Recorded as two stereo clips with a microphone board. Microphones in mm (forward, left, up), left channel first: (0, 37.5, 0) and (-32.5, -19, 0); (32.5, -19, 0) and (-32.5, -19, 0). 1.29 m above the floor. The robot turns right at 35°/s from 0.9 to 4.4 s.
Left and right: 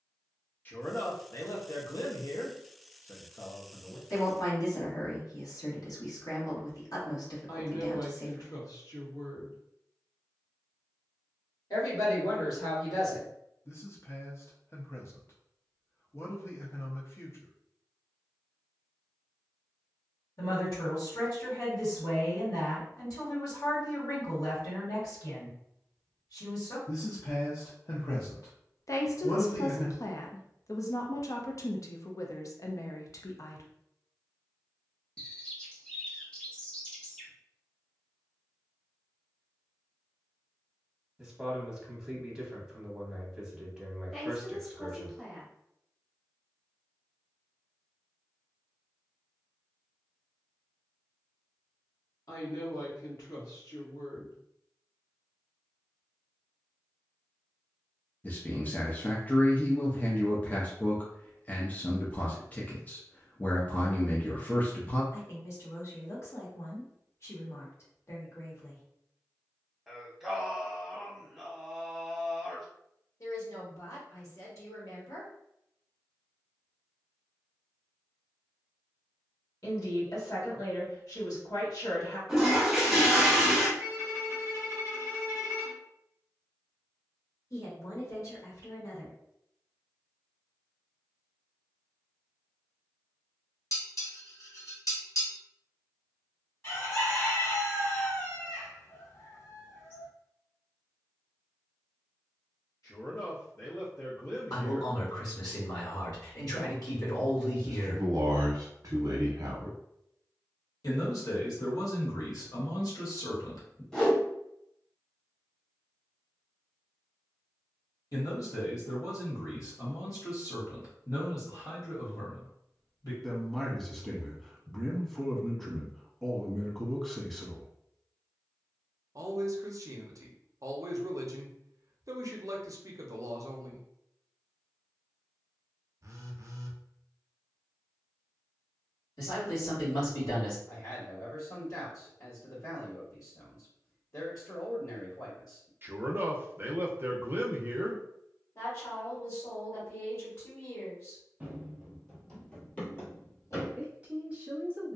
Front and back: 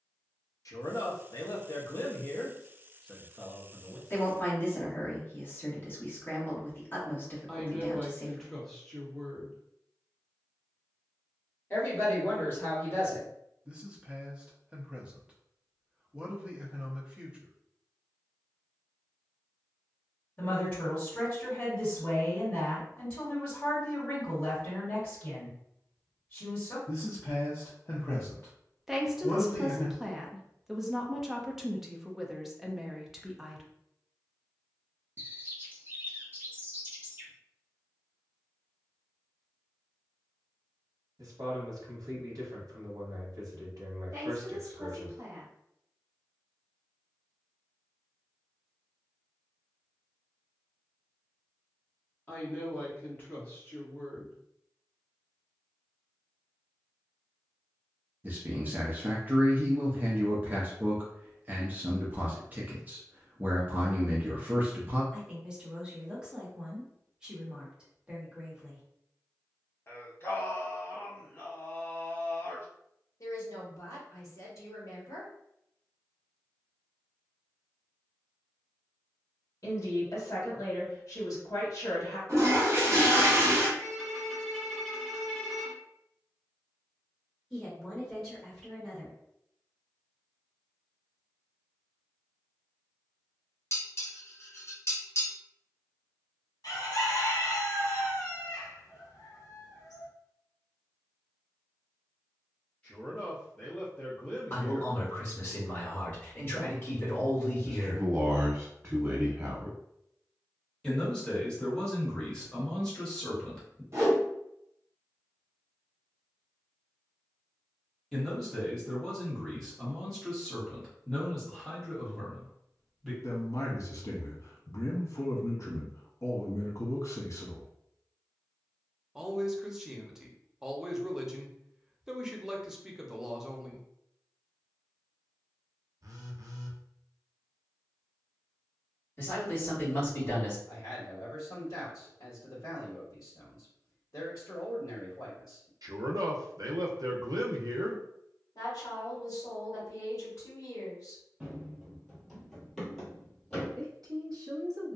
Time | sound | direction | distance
0.7 | a man speaking | 5° left | 0.6 m
4.1 | a woman speaking | 45° left | 1.1 m
7.5 | a woman speaking | 85° left | 0.9 m
11.7 | a woman speaking | 55° left | 1.6 m
13.7 | a man speaking | 105° left | 0.7 m
20.4 | a woman speaking | 65° left | 1.6 m
26.9 | a man speaking | 40° left | 0.5 m
28.9 | a woman speaking | 95° left | 0.5 m
35.2 | a bird | 135° left | 0.8 m
41.2 | a man speaking | 155° left | 1.0 m
44.1 | a woman speaking | 145° left | 1.0 m
52.3 | a woman speaking | 60° left | 1.3 m
58.2 | a man speaking | 120° left | 0.5 m
65.1 | a woman speaking | 105° left | 1.0 m
69.9 | singing | 35° right | 0.8 m
73.2 | a woman speaking | 30° left | 1.3 m
79.6 | a woman speaking | 35° left | 1.5 m
82.3 | a toilet flushing | 160° left | 0.9 m
83.8 | a violin | 80° left | 1.5 m
87.5 | a woman speaking | 75° left | 1.2 m
93.7 | dishes clattering | 40° left | 0.9 m
96.6 | a bird | 10° left | 1.3 m
102.8 | a man speaking | 65° left | 0.8 m
104.5 | a man speaking | 60° left | 1.5 m
107.7 | a man speaking | 130° right | 0.7 m
110.8 | a man speaking | 75° left | 1.3 m
113.9 | a whoosh | 140° left | 1.2 m
118.1 | a man speaking | 80° left | 1.0 m
123.2 | a man speaking | 25° right | 0.8 m
129.2 | a man speaking | 100° right | 0.6 m
136.0 | a phone buzzing | 155° right | 0.5 m
139.2 | a man speaking | 50° left | 1.6 m
140.7 | a man speaking | 40° left | 1.3 m
145.8 | a man speaking | 175° right | 0.5 m
148.6 | a woman speaking | 20° left | 1.4 m
151.4 | running footsteps | 135° right | 1.4 m
153.8 | a woman speaking | 165° left | 0.8 m